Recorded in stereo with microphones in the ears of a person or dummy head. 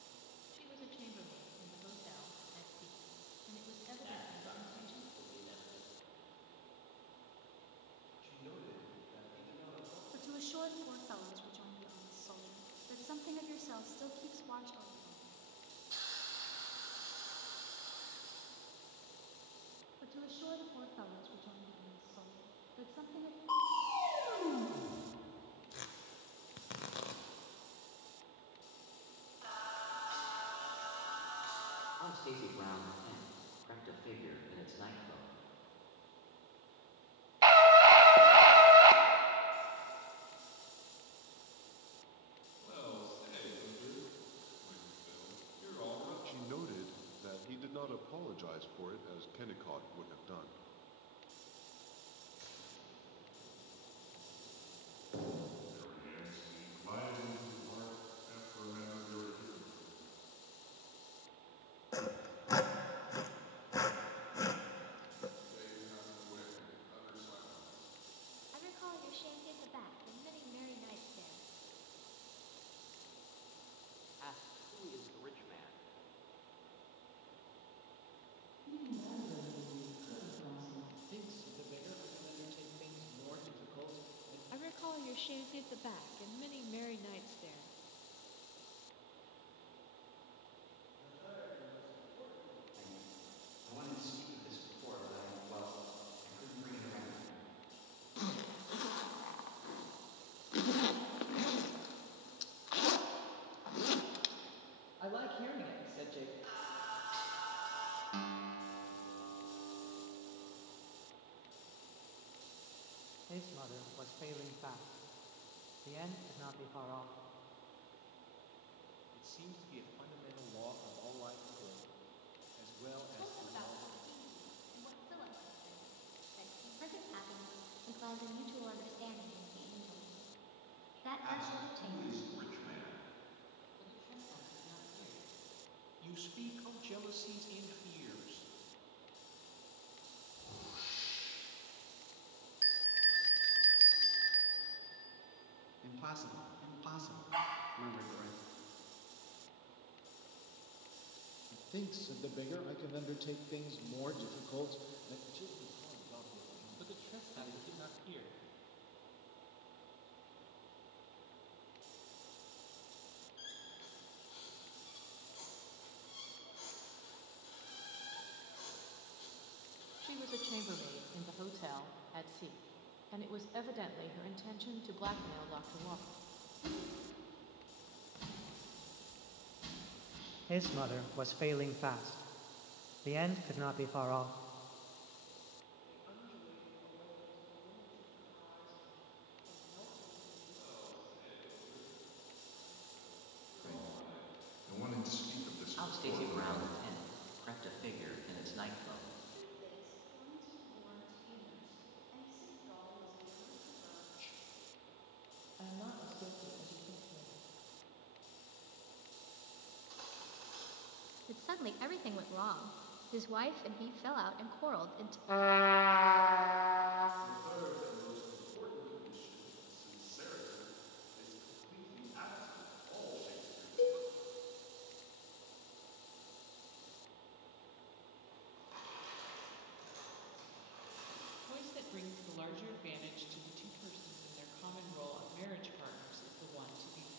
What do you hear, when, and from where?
0.5 s a woman speaking: centre (ahead or behind), 1.5 m
4.0 s a man speaking: 35° right (ahead or behind), 3.5 m
8.2 s a man speaking: 45° right (ahead or behind), 4 m
10.1 s a woman speaking: 55° right (ahead or behind), 0.9 m
15.9 s a hiss: 20° right (ahead or behind), 0.9 m
20.0 s a woman speaking: 75° right (ahead or behind), 0.8 m
23.5 s crushing: 15° left (ahead or behind), 1.3 m
25.7 s tearing paper: 50° left (ahead or behind), 0.6 m
29.4 s singing: 30° right (ahead or behind), 1.4 m
32.0 s a man speaking: 30° left (ahead or behind), 2.5 m
37.4 s a scream: 20° right (ahead or behind), 1.1 m
42.6 s a man speaking: 35° left (ahead or behind), 2 m
46.2 s a man speaking: 45° right (ahead or behind), 0.6 m
52.4 s tapping: 55° right (ahead or behind), 5.5 m
55.7 s a man speaking: 55° right (ahead or behind), 4 m
61.9 s sawing: 15° left (ahead or behind), 0.6 m
65.4 s a man speaking: 55° right (ahead or behind), 3.5 m
68.5 s a woman speaking: 55° right (ahead or behind), 0.9 m
74.2 s a man speaking: 10° left (ahead or behind), 0.5 m
78.7 s a woman speaking: 50° right (ahead or behind), 4 m
80.9 s a man speaking: 45° right (ahead or behind), 1.7 m
84.5 s a woman speaking: 30° left (ahead or behind), 0.5 m
91.0 s a man speaking: 60° right (ahead or behind), 3.5 m
92.8 s a man speaking: 40° right (ahead or behind), 5 m
98.2 s a zipper: 60° left (ahead or behind), 0.6 m
105.0 s a woman speaking: 35° right (ahead or behind), 1.4 m
106.4 s singing: 45° right (ahead or behind), 2.5 m
108.1 s a guitar: 50° right (ahead or behind), 1.0 m
113.3 s a man speaking: 15° right (ahead or behind), 0.8 m
119.1 s a man speaking: 50° right (ahead or behind), 1.2 m
123.0 s a woman speaking: 50° left (ahead or behind), 1.4 m
126.8 s a woman speaking: 70° right (ahead or behind), 1.8 m
131.2 s a man speaking: 50° right (ahead or behind), 2.5 m
133.8 s a man speaking: 20° left (ahead or behind), 3.5 m
136.0 s a man speaking: 75° right (ahead or behind), 1.4 m
140.3 s a whoosh: 55° left (ahead or behind), 2.5 m
142.6 s a bell: 10° right (ahead or behind), 0.8 m
145.8 s a man speaking: 55° right (ahead or behind), 1.4 m
147.3 s a dog barking: 25° right (ahead or behind), 1.3 m
151.5 s a man speaking: 20° left (ahead or behind), 0.8 m
155.3 s a man speaking: 40° right (ahead or behind), 1.6 m
156.8 s a man speaking: 35° right (ahead or behind), 1.1 m
163.4 s a squeak: 35° left (ahead or behind), 1.3 m
170.0 s a woman speaking: 20° right (ahead or behind), 0.6 m
175.0 s a whoosh: 70° right (ahead or behind), 2.5 m
180.5 s a man speaking: 15° right (ahead or behind), 0.5 m
185.9 s a woman speaking: 35° left (ahead or behind), 1.7 m
190.5 s a man speaking: 50° right (ahead or behind), 3.5 m
193.6 s a man speaking: 50° left (ahead or behind), 2 m
195.8 s a man speaking: 70° right (ahead or behind), 1.8 m
199.2 s a woman speaking: 70° right (ahead or behind), 1.6 m
204.2 s whispering: 35° left (ahead or behind), 1.4 m
205.6 s a woman speaking: 25° right (ahead or behind), 1.6 m
209.6 s cutlery clinking: 60° right (ahead or behind), 1.4 m
211.3 s a woman speaking: 55° right (ahead or behind), 0.5 m
215.3 s a trumpet: 10° left (ahead or behind), 0.7 m
217.2 s a man speaking: 75° right (ahead or behind), 3 m
223.8 s a cowbell: 60° left (ahead or behind), 1.7 m
228.3 s a drawer: 80° right, 4 m
231.4 s a woman speaking: 40° right (ahead or behind), 1.5 m